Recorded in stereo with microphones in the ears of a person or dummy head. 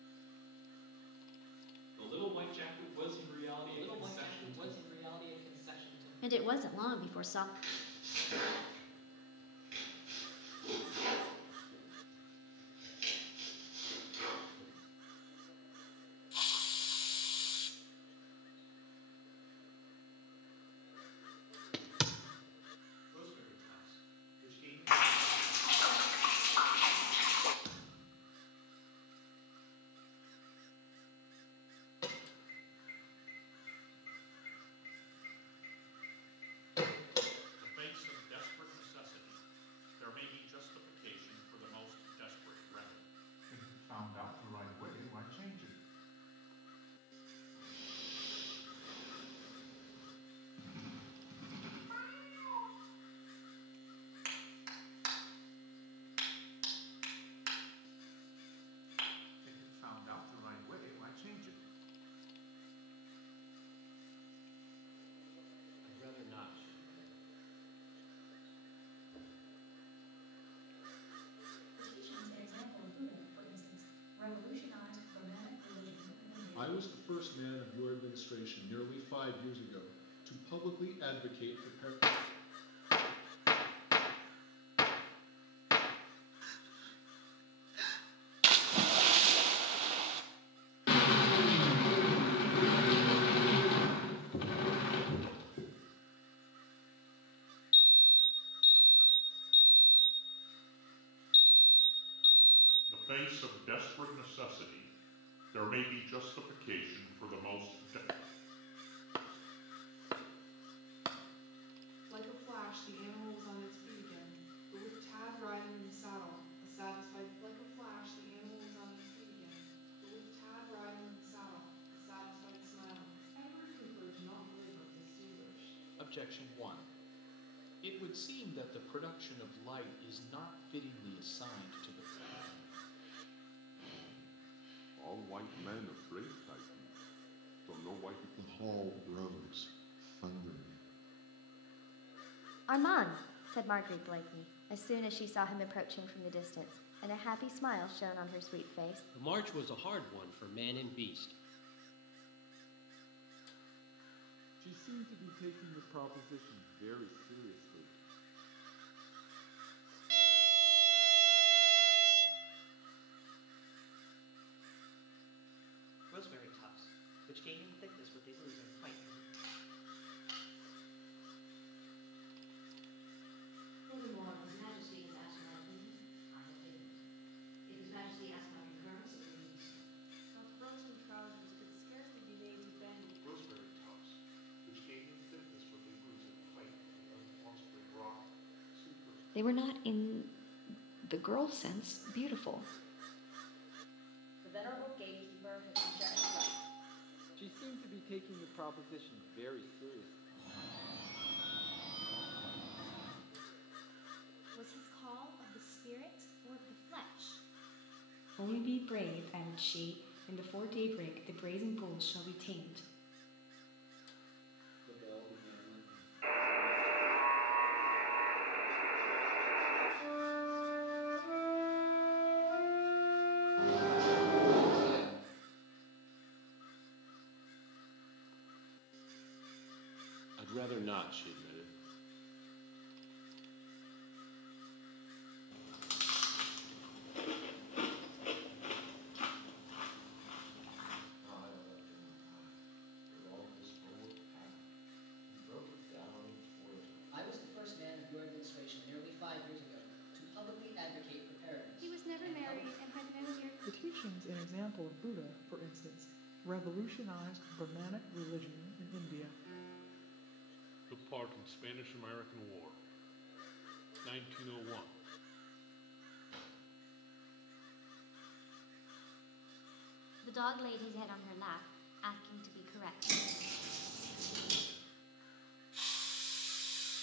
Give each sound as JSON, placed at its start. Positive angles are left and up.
{"t": 2.0, "sound": "a man speaking", "side_deg": -75, "distance_m": 6.0}
{"t": 3.7, "sound": "a man speaking", "side_deg": -15, "distance_m": 3.5}
{"t": 6.2, "sound": "a woman speaking", "side_deg": 75, "distance_m": 0.8}
{"t": 7.5, "sound": "chopping", "side_deg": -35, "distance_m": 5.5}
{"t": 16.3, "sound": "a hiss", "side_deg": 30, "distance_m": 0.6}
{"t": 21.7, "sound": "a crack", "side_deg": 5, "distance_m": 0.7}
{"t": 23.1, "sound": "a man speaking", "side_deg": -70, "distance_m": 4.5}
{"t": 24.9, "sound": "dripping", "side_deg": 45, "distance_m": 0.6}
{"t": 27.6, "sound": "a thud", "side_deg": -40, "distance_m": 1.3}
{"t": 32.0, "sound": "an alarm", "side_deg": 25, "distance_m": 1.8}
{"t": 37.6, "sound": "a man speaking", "side_deg": -90, "distance_m": 2.0}
{"t": 43.5, "sound": "a man speaking", "side_deg": -20, "distance_m": 2.5}
{"t": 47.5, "sound": "breathing", "side_deg": -10, "distance_m": 3.5}
{"t": 50.6, "sound": "writing", "side_deg": -20, "distance_m": 1.7}
{"t": 51.9, "sound": "a cat meowing", "side_deg": -45, "distance_m": 1.9}
{"t": 54.2, "sound": "a clap", "side_deg": -60, "distance_m": 2.0}
{"t": 59.5, "sound": "a man speaking", "side_deg": -75, "distance_m": 2.0}
{"t": 65.8, "sound": "a man speaking", "side_deg": -15, "distance_m": 1.9}
{"t": 69.1, "sound": "knocking", "side_deg": 20, "distance_m": 1.8}
{"t": 71.8, "sound": "a woman speaking", "side_deg": -80, "distance_m": 5.5}
{"t": 76.5, "sound": "a man speaking", "side_deg": 75, "distance_m": 1.0}
{"t": 82.0, "sound": "a gunshot", "side_deg": 25, "distance_m": 0.6}
{"t": 86.4, "sound": "crying", "side_deg": -45, "distance_m": 0.5}
{"t": 88.4, "sound": "a splash", "side_deg": -30, "distance_m": 0.7}
{"t": 90.9, "sound": "a drill", "side_deg": 60, "distance_m": 2.0}
{"t": 97.7, "sound": "a fire alarm", "side_deg": 30, "distance_m": 3.5}
{"t": 102.9, "sound": "a man speaking", "side_deg": -45, "distance_m": 1.3}
{"t": 108.1, "sound": "chopping", "side_deg": -10, "distance_m": 0.6}
{"t": 112.1, "sound": "a woman speaking", "side_deg": -5, "distance_m": 4.0}
{"t": 117.4, "sound": "a woman speaking", "side_deg": -10, "distance_m": 3.5}
{"t": 123.3, "sound": "a woman speaking", "side_deg": -80, "distance_m": 1.9}
{"t": 126.0, "sound": "a man speaking", "side_deg": 35, "distance_m": 1.2}
{"t": 132.1, "sound": "breathing", "side_deg": 0, "distance_m": 4.5}
{"t": 135.0, "sound": "a man speaking", "side_deg": 10, "distance_m": 0.8}
{"t": 138.4, "sound": "a man speaking", "side_deg": -50, "distance_m": 1.0}
{"t": 142.7, "sound": "a woman speaking", "side_deg": 60, "distance_m": 0.6}
{"t": 149.1, "sound": "a man speaking", "side_deg": 55, "distance_m": 0.6}
{"t": 154.6, "sound": "a man speaking", "side_deg": -65, "distance_m": 0.5}
{"t": 160.1, "sound": "a violin", "side_deg": -35, "distance_m": 0.6}
{"t": 166.1, "sound": "a man speaking", "side_deg": 15, "distance_m": 1.7}
{"t": 169.3, "sound": "a camera shutter", "side_deg": -25, "distance_m": 1.5}
{"t": 173.9, "sound": "a woman speaking", "side_deg": -45, "distance_m": 4.5}
{"t": 180.3, "sound": "a woman speaking", "side_deg": -60, "distance_m": 2.0}
{"t": 183.2, "sound": "a man speaking", "side_deg": -5, "distance_m": 5.0}
{"t": 189.3, "sound": "a woman speaking", "side_deg": 40, "distance_m": 0.5}
{"t": 194.4, "sound": "a woman speaking", "side_deg": -5, "distance_m": 2.5}
{"t": 195.8, "sound": "a doorbell", "side_deg": -25, "distance_m": 1.4}
{"t": 197.4, "sound": "a man speaking", "side_deg": 10, "distance_m": 0.7}
{"t": 200.3, "sound": "a phone ringing", "side_deg": -20, "distance_m": 1.2}
{"t": 204.6, "sound": "a woman speaking", "side_deg": 0, "distance_m": 1.4}
{"t": 208.4, "sound": "a woman speaking", "side_deg": 40, "distance_m": 1.1}
{"t": 214.8, "sound": "a man speaking", "side_deg": -55, "distance_m": 2.5}
{"t": 216.2, "sound": "a buzzer", "side_deg": -30, "distance_m": 5.0}
{"t": 220.0, "sound": "a flute", "side_deg": -5, "distance_m": 5.5}
{"t": 223.6, "sound": "a microwave", "side_deg": -70, "distance_m": 2.5}
{"t": 230.4, "sound": "a man speaking", "side_deg": -20, "distance_m": 0.9}
{"t": 235.5, "sound": "chewing", "side_deg": 30, "distance_m": 0.6}
{"t": 241.2, "sound": "a man speaking", "side_deg": -5, "distance_m": 5.5}
{"t": 247.1, "sound": "a man speaking", "side_deg": -35, "distance_m": 6.0}
{"t": 251.8, "sound": "a woman speaking", "side_deg": -50, "distance_m": 0.9}
{"t": 253.7, "sound": "a woman speaking", "side_deg": -5, "distance_m": 0.6}
{"t": 259.4, "sound": "a piano", "side_deg": -60, "distance_m": 3.0}
{"t": 260.9, "sound": "a man speaking", "side_deg": 10, "distance_m": 0.9}
{"t": 266.3, "sound": "a drawer", "side_deg": -35, "distance_m": 4.0}
{"t": 270.2, "sound": "a woman speaking", "side_deg": 75, "distance_m": 0.9}
{"t": 273.0, "sound": "a bird", "side_deg": -85, "distance_m": 5.0}
{"t": 275.7, "sound": "a hiss", "side_deg": 5, "distance_m": 5.0}